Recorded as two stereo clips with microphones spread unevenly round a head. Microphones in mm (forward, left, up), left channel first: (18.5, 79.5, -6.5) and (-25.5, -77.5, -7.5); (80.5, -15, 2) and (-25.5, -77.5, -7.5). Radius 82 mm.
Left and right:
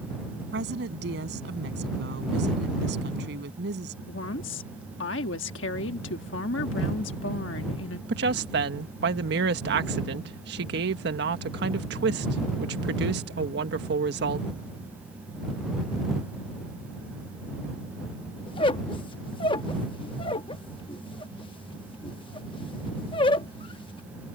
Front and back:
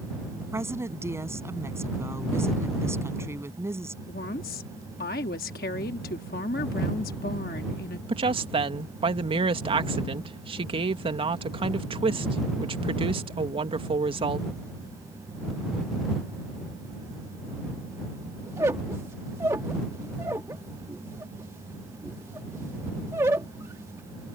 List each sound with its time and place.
0.5 s a woman speaking: 80° right
4.1 s a woman speaking: 55° left
8.1 s a woman speaking: 115° right
18.5 s a squeak: 135° left